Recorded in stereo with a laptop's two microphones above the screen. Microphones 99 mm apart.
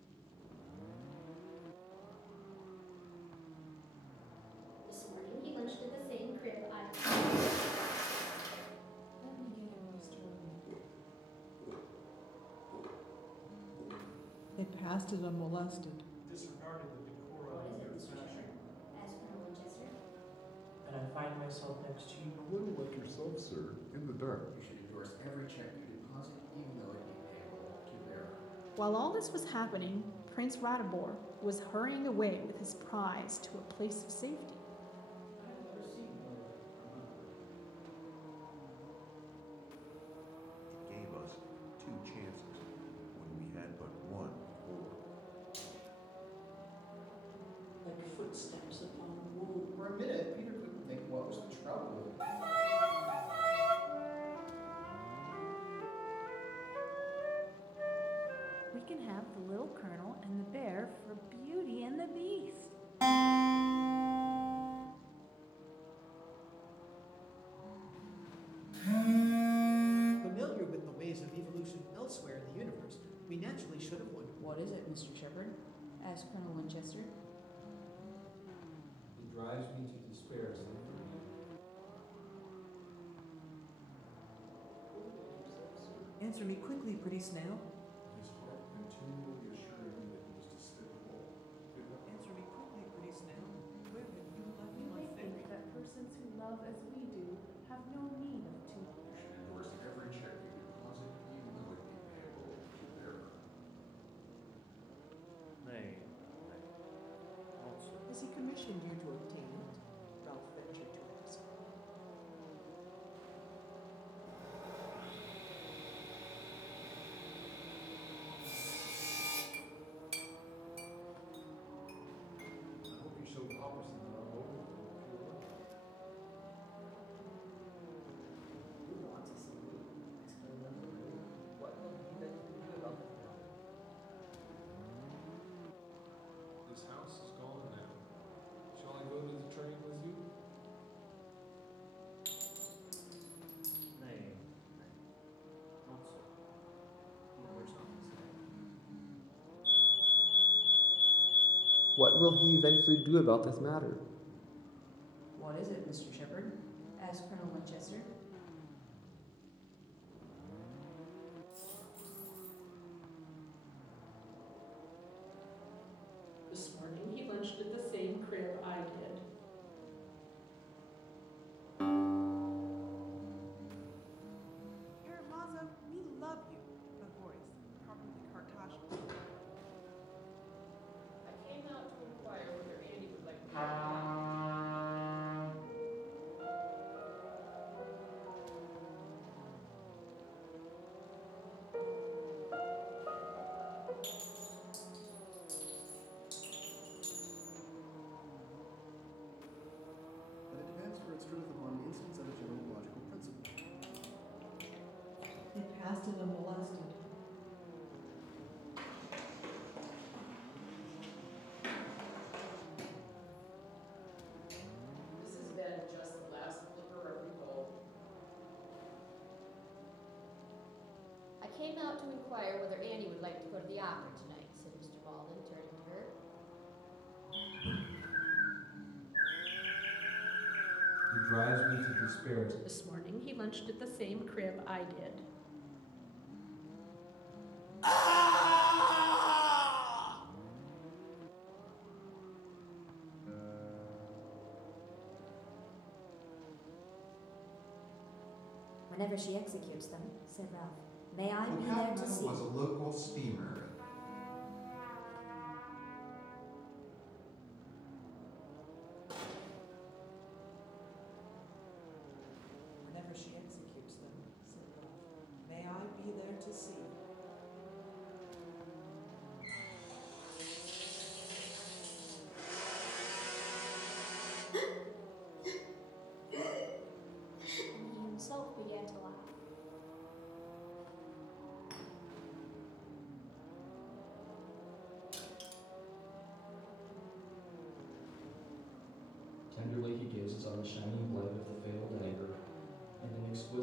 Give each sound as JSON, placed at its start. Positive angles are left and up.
{"t": 4.9, "sound": "a woman speaking", "side_deg": 75, "distance_m": 3.5}
{"t": 6.9, "sound": "a splash", "side_deg": 35, "distance_m": 1.5}
{"t": 9.2, "sound": "a woman speaking", "side_deg": 60, "distance_m": 1.8}
{"t": 10.7, "sound": "tapping", "side_deg": 75, "distance_m": 3.0}
{"t": 14.6, "sound": "a woman speaking", "side_deg": 60, "distance_m": 0.6}
{"t": 16.1, "sound": "a man speaking", "side_deg": 30, "distance_m": 2.0}
{"t": 17.5, "sound": "a woman speaking", "side_deg": 75, "distance_m": 2.0}
{"t": 20.9, "sound": "a woman speaking", "side_deg": -70, "distance_m": 1.8}
{"t": 22.4, "sound": "a man speaking", "side_deg": 25, "distance_m": 0.7}
{"t": 24.5, "sound": "a man speaking", "side_deg": 70, "distance_m": 1.3}
{"t": 28.8, "sound": "a woman speaking", "side_deg": 40, "distance_m": 0.5}
{"t": 35.4, "sound": "a man speaking", "side_deg": 80, "distance_m": 3.0}
{"t": 40.7, "sound": "a man speaking", "side_deg": -25, "distance_m": 0.6}
{"t": 45.5, "sound": "frying", "side_deg": 75, "distance_m": 3.0}
{"t": 47.8, "sound": "a woman speaking", "side_deg": 80, "distance_m": 3.0}
{"t": 49.8, "sound": "a man speaking", "side_deg": -70, "distance_m": 1.9}
{"t": 52.2, "sound": "a violin", "side_deg": -70, "distance_m": 1.2}
{"t": 53.9, "sound": "a flute", "side_deg": -5, "distance_m": 1.2}
{"t": 58.7, "sound": "a woman speaking", "side_deg": -15, "distance_m": 0.6}
{"t": 63.0, "sound": "a guitar", "side_deg": -20, "distance_m": 1.6}
{"t": 68.7, "sound": "a phone buzzing", "side_deg": 45, "distance_m": 2.5}
{"t": 70.2, "sound": "a man speaking", "side_deg": 5, "distance_m": 0.9}
{"t": 74.4, "sound": "a woman speaking", "side_deg": 55, "distance_m": 0.7}
{"t": 79.2, "sound": "a man speaking", "side_deg": 70, "distance_m": 2.5}
{"t": 84.8, "sound": "a man speaking", "side_deg": 80, "distance_m": 3.0}
{"t": 86.2, "sound": "a man speaking", "side_deg": 30, "distance_m": 1.0}
{"t": 88.1, "sound": "a man speaking", "side_deg": 85, "distance_m": 3.5}
{"t": 92.1, "sound": "a man speaking", "side_deg": -5, "distance_m": 0.9}
{"t": 94.7, "sound": "a woman speaking", "side_deg": 20, "distance_m": 0.5}
{"t": 99.0, "sound": "a man speaking", "side_deg": 75, "distance_m": 2.0}
{"t": 105.6, "sound": "a man speaking", "side_deg": 20, "distance_m": 0.7}
{"t": 108.1, "sound": "a woman speaking", "side_deg": 45, "distance_m": 0.9}
{"t": 114.3, "sound": "sawing", "side_deg": -30, "distance_m": 2.0}
{"t": 119.5, "sound": "a clink", "side_deg": -85, "distance_m": 1.6}
{"t": 122.9, "sound": "a man speaking", "side_deg": -20, "distance_m": 0.8}
{"t": 128.8, "sound": "a man speaking", "side_deg": 25, "distance_m": 1.9}
{"t": 131.6, "sound": "a man speaking", "side_deg": 0, "distance_m": 1.3}
{"t": 136.7, "sound": "a man speaking", "side_deg": -55, "distance_m": 0.9}
{"t": 142.2, "sound": "a clink", "side_deg": 30, "distance_m": 0.9}
{"t": 144.0, "sound": "a man speaking", "side_deg": -30, "distance_m": 1.2}
{"t": 149.6, "sound": "a fire alarm", "side_deg": 25, "distance_m": 1.4}
{"t": 152.0, "sound": "a man speaking", "side_deg": 45, "distance_m": 0.5}
{"t": 155.4, "sound": "a woman speaking", "side_deg": 30, "distance_m": 1.0}
{"t": 161.5, "sound": "a dropped coin", "side_deg": 70, "distance_m": 3.5}
{"t": 166.5, "sound": "a woman speaking", "side_deg": 80, "distance_m": 2.0}
{"t": 171.8, "sound": "a guitar", "side_deg": 10, "distance_m": 1.0}
{"t": 175.1, "sound": "a woman speaking", "side_deg": -5, "distance_m": 0.6}
{"t": 178.9, "sound": "a whoosh", "side_deg": 40, "distance_m": 1.1}
{"t": 181.2, "sound": "a woman speaking", "side_deg": -30, "distance_m": 1.5}
{"t": 183.5, "sound": "a trumpet", "side_deg": 50, "distance_m": 2.5}
{"t": 185.6, "sound": "a piano", "side_deg": 80, "distance_m": 4.0}
{"t": 191.7, "sound": "a piano", "side_deg": -25, "distance_m": 0.9}
{"t": 194.0, "sound": "a clink", "side_deg": 50, "distance_m": 3.5}
{"t": 200.5, "sound": "a man speaking", "side_deg": -25, "distance_m": 1.3}
{"t": 203.4, "sound": "a pop", "side_deg": 65, "distance_m": 0.6}
{"t": 205.5, "sound": "a woman speaking", "side_deg": -70, "distance_m": 1.4}
{"t": 208.8, "sound": "running footsteps", "side_deg": -45, "distance_m": 1.7}
{"t": 212.8, "sound": "chopping", "side_deg": 70, "distance_m": 3.0}
{"t": 215.2, "sound": "a woman speaking", "side_deg": 50, "distance_m": 3.0}
{"t": 221.4, "sound": "a woman speaking", "side_deg": -45, "distance_m": 0.9}
{"t": 227.3, "sound": "a bird", "side_deg": 70, "distance_m": 2.5}
{"t": 231.1, "sound": "a man speaking", "side_deg": -25, "distance_m": 2.0}
{"t": 232.6, "sound": "a woman speaking", "side_deg": 5, "distance_m": 0.7}
{"t": 237.8, "sound": "a scream", "side_deg": 40, "distance_m": 0.7}
{"t": 243.3, "sound": "a guitar", "side_deg": 5, "distance_m": 0.9}
{"t": 248.9, "sound": "a woman speaking", "side_deg": 40, "distance_m": 0.8}
{"t": 251.5, "sound": "a man speaking", "side_deg": 25, "distance_m": 2.0}
{"t": 253.8, "sound": "a trumpet", "side_deg": 35, "distance_m": 2.0}
{"t": 259.1, "sound": "a gunshot", "side_deg": -55, "distance_m": 1.1}
{"t": 262.8, "sound": "a woman speaking", "side_deg": 70, "distance_m": 1.2}
{"t": 269.4, "sound": "a running tap", "side_deg": 80, "distance_m": 2.0}
{"t": 272.3, "sound": "a blender", "side_deg": 20, "distance_m": 1.5}
{"t": 274.5, "sound": "a gasp", "side_deg": 60, "distance_m": 1.0}
{"t": 277.7, "sound": "a woman speaking", "side_deg": 40, "distance_m": 0.9}
{"t": 281.7, "sound": "a clink", "side_deg": -10, "distance_m": 1.6}
{"t": 285.1, "sound": "crushing", "side_deg": -60, "distance_m": 1.3}
{"t": 289.5, "sound": "a man speaking", "side_deg": 70, "distance_m": 3.5}